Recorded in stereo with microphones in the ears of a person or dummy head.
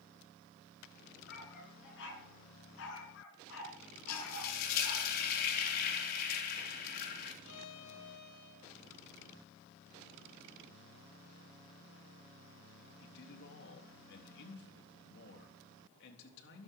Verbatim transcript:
He did it all and infinitely more. And to tiny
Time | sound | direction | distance
1.3 | a dog barking | 60° left (ahead or behind) | 7 m
4.1 | frying | 50° left (ahead or behind) | 3.5 m
7.4 | a violin | 75° left (ahead or behind) | 3 m
13.0 | a man speaking | 60° left (ahead or behind) | 3.5 m